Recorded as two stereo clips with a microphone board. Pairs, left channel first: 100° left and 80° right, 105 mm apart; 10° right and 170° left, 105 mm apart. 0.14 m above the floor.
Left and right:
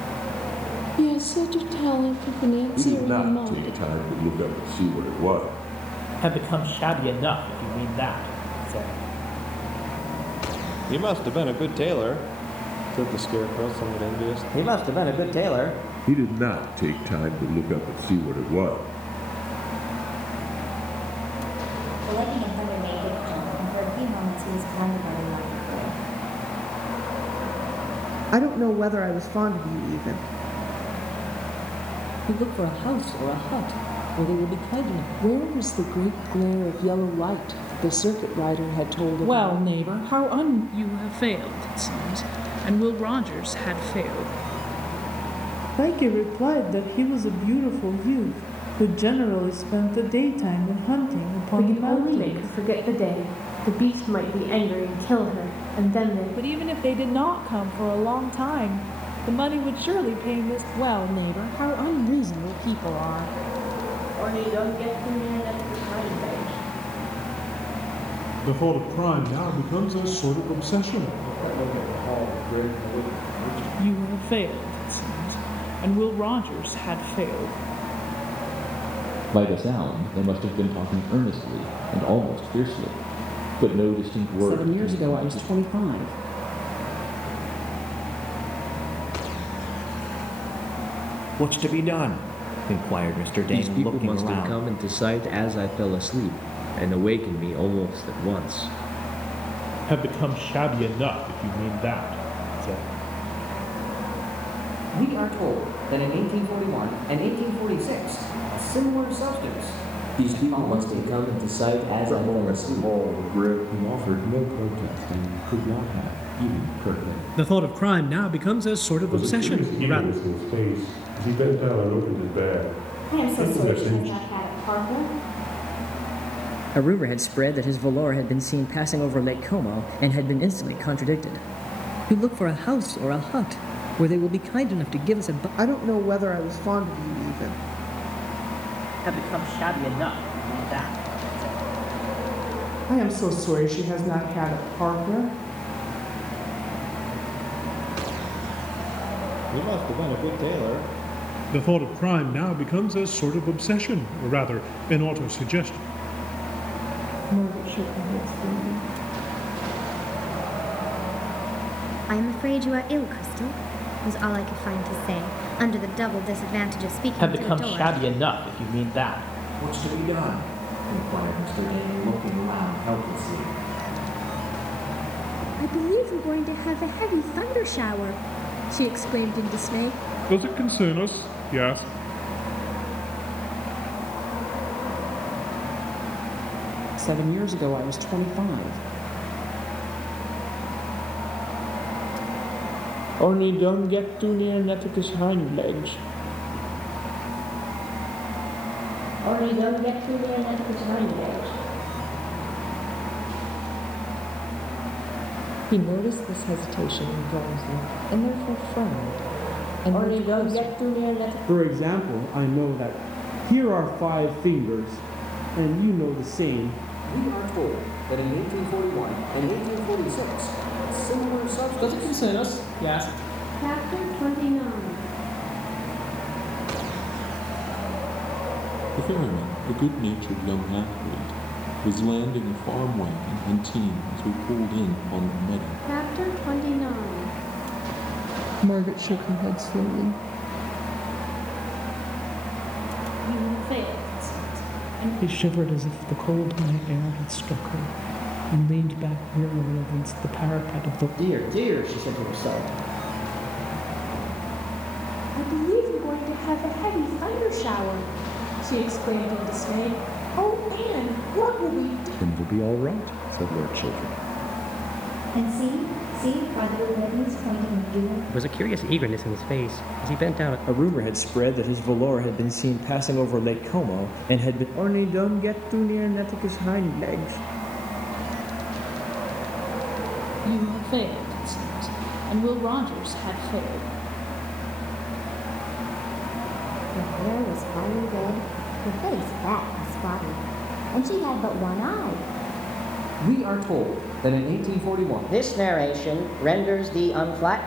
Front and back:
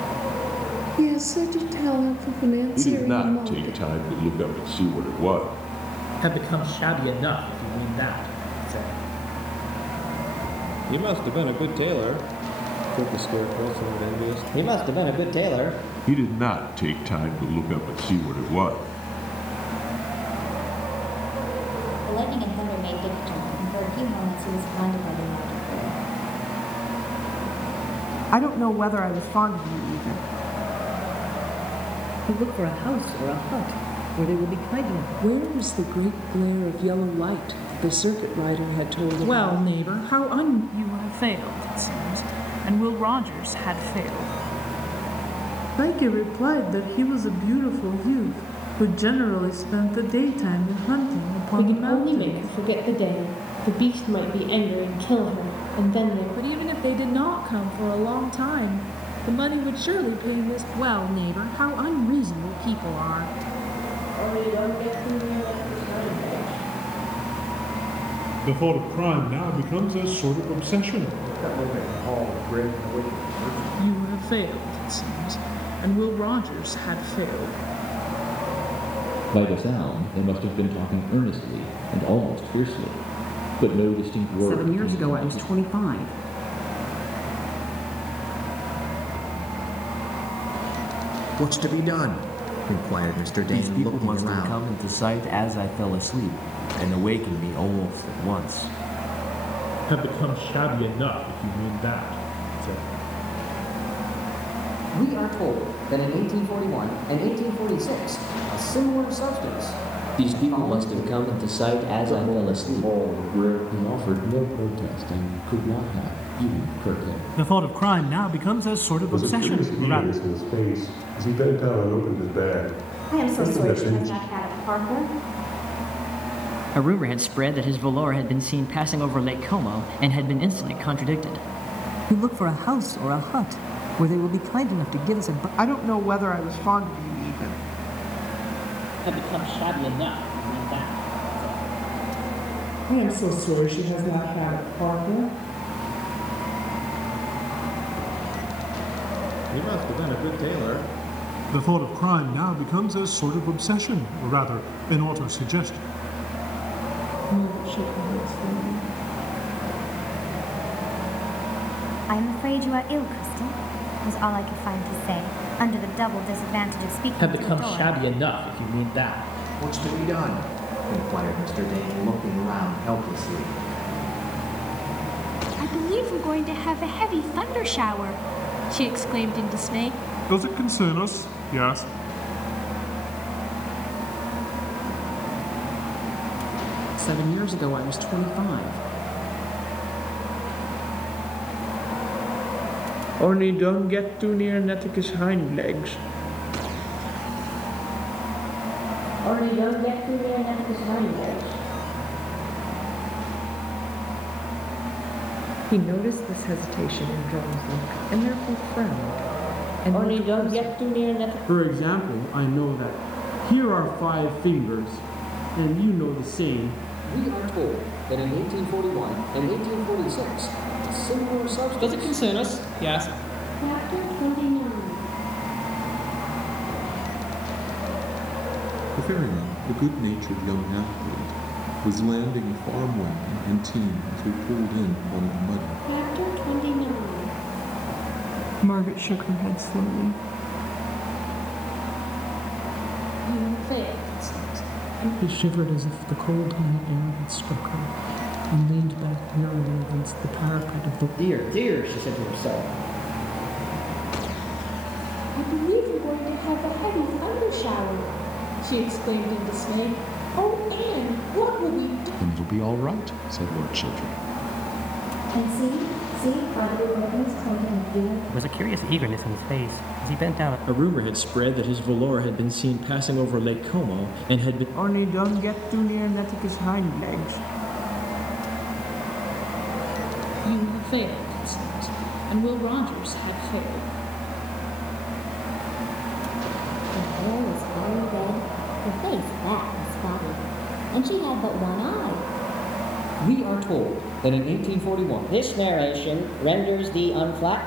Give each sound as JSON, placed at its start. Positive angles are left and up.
{"t": 1.0, "sound": "a woman speaking", "azimuth_deg": 110, "distance_m": 2.5}
{"t": 2.8, "sound": "a man speaking", "azimuth_deg": -105, "distance_m": 4.5}
{"t": 6.2, "sound": "a man speaking", "azimuth_deg": 35, "distance_m": 3.5}
{"t": 10.9, "sound": "a man speaking", "azimuth_deg": -170, "distance_m": 2.5}
{"t": 14.5, "sound": "a man speaking", "azimuth_deg": 35, "distance_m": 4.0}
{"t": 16.1, "sound": "a man speaking", "azimuth_deg": -85, "distance_m": 1.5}
{"t": 22.1, "sound": "a woman speaking", "azimuth_deg": -45, "distance_m": 7.5}
{"t": 28.3, "sound": "a woman speaking", "azimuth_deg": -65, "distance_m": 1.5}
{"t": 32.3, "sound": "a man speaking", "azimuth_deg": 95, "distance_m": 3.5}
{"t": 35.2, "sound": "a woman speaking", "azimuth_deg": 145, "distance_m": 2.5}
{"t": 39.2, "sound": "a woman speaking", "azimuth_deg": -45, "distance_m": 2.5}
{"t": 40.7, "sound": "a woman speaking", "azimuth_deg": 180, "distance_m": 1.0}
{"t": 45.8, "sound": "a woman speaking", "azimuth_deg": 45, "distance_m": 2.5}
{"t": 51.6, "sound": "a woman speaking", "azimuth_deg": 30, "distance_m": 5.0}
{"t": 56.4, "sound": "a woman speaking", "azimuth_deg": -150, "distance_m": 2.5}
{"t": 60.8, "sound": "a woman speaking", "azimuth_deg": 140, "distance_m": 1.7}
{"t": 64.2, "sound": "a woman speaking", "azimuth_deg": 15, "distance_m": 9.5}
{"t": 68.5, "sound": "a man speaking", "azimuth_deg": 95, "distance_m": 4.5}
{"t": 71.4, "sound": "a man speaking", "azimuth_deg": 95, "distance_m": 7.5}
{"t": 73.8, "sound": "a woman speaking", "azimuth_deg": 35, "distance_m": 1.9}
{"t": 79.3, "sound": "a man speaking", "azimuth_deg": -35, "distance_m": 2.5}
{"t": 84.4, "sound": "a woman speaking", "azimuth_deg": -75, "distance_m": 2.0}
{"t": 91.4, "sound": "a man speaking", "azimuth_deg": 30, "distance_m": 2.5}
{"t": 93.5, "sound": "a man speaking", "azimuth_deg": -25, "distance_m": 1.8}
{"t": 99.9, "sound": "a man speaking", "azimuth_deg": 5, "distance_m": 2.0}
{"t": 104.9, "sound": "a man speaking", "azimuth_deg": -60, "distance_m": 7.5}
{"t": 110.2, "sound": "a man speaking", "azimuth_deg": -105, "distance_m": 5.0}
{"t": 112.1, "sound": "a man speaking", "azimuth_deg": -135, "distance_m": 5.0}
{"t": 113.7, "sound": "a man speaking", "azimuth_deg": -55, "distance_m": 6.0}
{"t": 117.4, "sound": "a man speaking", "azimuth_deg": 20, "distance_m": 1.4}
{"t": 119.0, "sound": "a man speaking", "azimuth_deg": -65, "distance_m": 9.0}
{"t": 123.1, "sound": "a woman speaking", "azimuth_deg": 70, "distance_m": 9.0}
{"t": 126.8, "sound": "a man speaking", "azimuth_deg": 105, "distance_m": 1.3}
{"t": 132.1, "sound": "a man speaking", "azimuth_deg": -165, "distance_m": 1.2}
{"t": 135.6, "sound": "a woman speaking", "azimuth_deg": -80, "distance_m": 1.6}
{"t": 139.0, "sound": "a man speaking", "azimuth_deg": -170, "distance_m": 4.0}
{"t": 142.9, "sound": "a woman speaking", "azimuth_deg": 15, "distance_m": 4.0}
{"t": 149.5, "sound": "a man speaking", "azimuth_deg": -45, "distance_m": 2.5}
{"t": 151.5, "sound": "a man speaking", "azimuth_deg": 175, "distance_m": 1.8}
{"t": 157.3, "sound": "a woman speaking", "azimuth_deg": -10, "distance_m": 3.0}
{"t": 162.1, "sound": "a woman speaking", "azimuth_deg": 25, "distance_m": 1.5}
{"t": 167.2, "sound": "a man speaking", "azimuth_deg": 25, "distance_m": 3.0}
{"t": 169.6, "sound": "a man speaking", "azimuth_deg": -110, "distance_m": 8.0}
{"t": 175.6, "sound": "a woman speaking", "azimuth_deg": 90, "distance_m": 1.2}
{"t": 180.3, "sound": "a man speaking", "azimuth_deg": 40, "distance_m": 1.4}
{"t": 187.0, "sound": "a woman speaking", "azimuth_deg": -35, "distance_m": 2.0}
{"t": 193.2, "sound": "a woman speaking", "azimuth_deg": 70, "distance_m": 2.0}
{"t": 199.2, "sound": "a woman speaking", "azimuth_deg": -65, "distance_m": 6.5}
{"t": 205.7, "sound": "a woman speaking", "azimuth_deg": 65, "distance_m": 2.5}
{"t": 209.9, "sound": "a woman speaking", "azimuth_deg": 70, "distance_m": 5.0}
{"t": 211.5, "sound": "a man speaking", "azimuth_deg": -35, "distance_m": 2.0}
{"t": 217.1, "sound": "a man speaking", "azimuth_deg": 135, "distance_m": 6.0}
{"t": 221.8, "sound": "a man speaking", "azimuth_deg": 75, "distance_m": 5.0}
{"t": 223.6, "sound": "a woman speaking", "azimuth_deg": 15, "distance_m": 6.0}
{"t": 229.0, "sound": "a man speaking", "azimuth_deg": 125, "distance_m": 3.0}
{"t": 235.9, "sound": "a woman speaking", "azimuth_deg": 25, "distance_m": 4.5}
{"t": 238.6, "sound": "a woman speaking", "azimuth_deg": -65, "distance_m": 1.7}
{"t": 243.2, "sound": "a woman speaking", "azimuth_deg": -70, "distance_m": 6.0}
{"t": 245.2, "sound": "a woman speaking", "azimuth_deg": 180, "distance_m": 2.5}
{"t": 251.2, "sound": "a man speaking", "azimuth_deg": -85, "distance_m": 4.5}
{"t": 255.4, "sound": "a woman speaking", "azimuth_deg": 45, "distance_m": 6.5}
{"t": 262.2, "sound": "a man speaking", "azimuth_deg": 75, "distance_m": 1.3}
{"t": 265.3, "sound": "a woman speaking", "azimuth_deg": -50, "distance_m": 9.5}
{"t": 268.3, "sound": "a man speaking", "azimuth_deg": 155, "distance_m": 1.1}
{"t": 270.7, "sound": "a man speaking", "azimuth_deg": 155, "distance_m": 2.0}
{"t": 274.8, "sound": "a woman speaking", "azimuth_deg": -45, "distance_m": 1.5}
{"t": 280.4, "sound": "a woman speaking", "azimuth_deg": -35, "distance_m": 3.5}
{"t": 286.9, "sound": "a woman speaking", "azimuth_deg": 40, "distance_m": 4.5}
{"t": 293.2, "sound": "a man speaking", "azimuth_deg": -40, "distance_m": 4.5}
{"t": 295.3, "sound": "a man speaking", "azimuth_deg": 20, "distance_m": 4.0}